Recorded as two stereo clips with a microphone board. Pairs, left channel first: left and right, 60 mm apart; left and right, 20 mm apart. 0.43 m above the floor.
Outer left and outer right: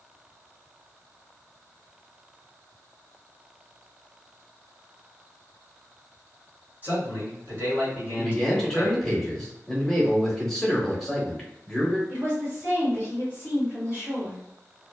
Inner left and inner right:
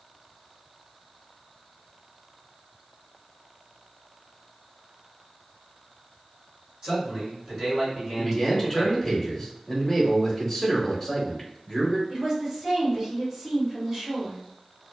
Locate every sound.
6.8 s a man speaking: 35° right (ahead or behind), 1.8 m
8.2 s a man speaking: 5° left (ahead or behind), 0.8 m
12.1 s a woman speaking: 35° right (ahead or behind), 2.0 m